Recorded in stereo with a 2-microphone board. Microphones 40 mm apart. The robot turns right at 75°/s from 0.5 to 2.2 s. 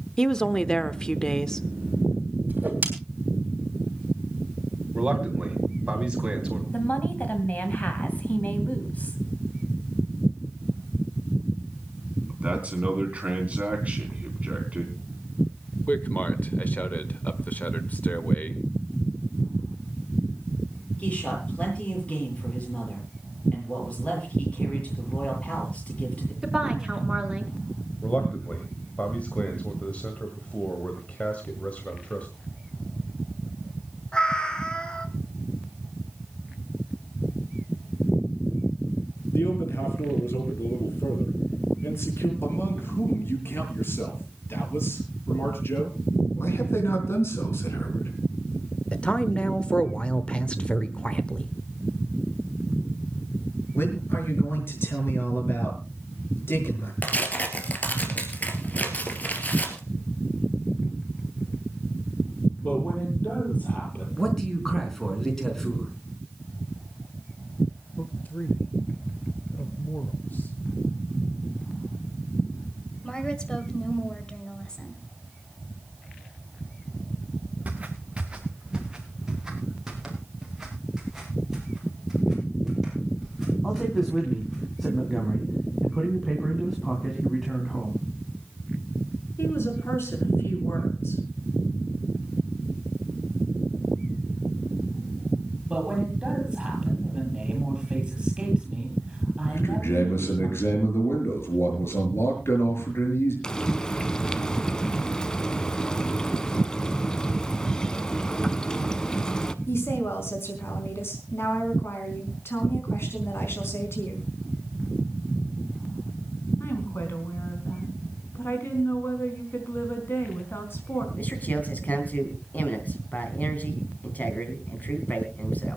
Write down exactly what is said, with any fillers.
He was only there a few days. Reluctantly, Bobby's glance went. The money that a man has, he may lose. That's another transaction, he objected. Quick, Mart, I shouted up the shattered stairway. He shot plenty of game for his mother, and what was left he carried to the royal palace to give to the... Goodbye, Count Marling. Reluctantly, Bobby's glance went to the center of the floor where the casket rested on trust. The open half door was opened a little further, and secured. Among whom you count yourself, doubtless, remarked Joe. Why have they not done so, said Herbert. The time now for a while passed very quietly. When are you going to tell me all about Dinkelman? But when it does happen... What do you cry for, little fool? Book three of Morals. Margaret spoke no more during the lesson. I'll take this with me, said Montgomery, and putting the paper into his pocket, he returned home. He was a person of few words. But when it does happen, if a name or face escapes me, I Mister Jameson examined the windows. One was unlocked and offered an easy... You say well, said Sir Palamedes. Now I require you. Tell me a question that I shall say to you. I am quite aware of that, but I didn't know whether you could live a day without sport. Mister Childs has come to eminence by energy, integrity, and true faith in himself.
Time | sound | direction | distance
0.2 | a woman speaking | 15° left (ahead or behind) | 0.8 m
2.5 | a whoosh | 40° right (ahead or behind) | 3.5 m
5.0 | a man speaking | 25° right (ahead or behind) | 3.5 m
6.7 | a woman speaking | 40° left (ahead or behind) | 2.5 m
12.3 | a man speaking | 35° right (ahead or behind) | 4 m
15.9 | a man speaking | 40° left (ahead or behind) | 1.2 m
21.0 | a man speaking | 30° left (ahead or behind) | 8.5 m
26.4 | a woman speaking | 10° right (ahead or behind) | 5 m
28.0 | a man speaking | 35° left (ahead or behind) | 1.8 m
34.1 | a cat meowing | 20° left (ahead or behind) | 1.9 m
39.3 | a man speaking | 75° left (ahead or behind) | 5.5 m
42.4 | a man speaking | 60° left (ahead or behind) | 6.5 m
46.4 | a man speaking | 75° left (ahead or behind) | 4 m
48.9 | a man speaking | 25° left (ahead or behind) | 1.1 m
53.7 | a man speaking | 65° left (ahead or behind) | 6 m
57.0 | tearing paper | 40° left (ahead or behind) | 2 m
62.6 | a man speaking | 35° left (ahead or behind) | 9.5 m
64.2 | a man speaking | 10° left (ahead or behind) | 4 m
68.0 | a man speaking | 45° left (ahead or behind) | 1.1 m
73.0 | a woman speaking | 20° left (ahead or behind) | 1.9 m
77.7 | footsteps | 35° right (ahead or behind) | 1.6 m
83.6 | a man speaking | 5° left (ahead or behind) | 2.5 m
89.4 | a woman speaking | 75° left (ahead or behind) | 5.5 m
95.7 | a man speaking | 20° right (ahead or behind) | 8 m
99.5 | a man speaking | 75° left (ahead or behind) | 6 m
103.4 | frying | 15° left (ahead or behind) | 0.6 m
109.7 | a woman speaking | 70° left (ahead or behind) | 4.5 m
116.6 | a woman speaking | 65° left (ahead or behind) | 4 m
121.2 | a man speaking | 40° left (ahead or behind) | 3 m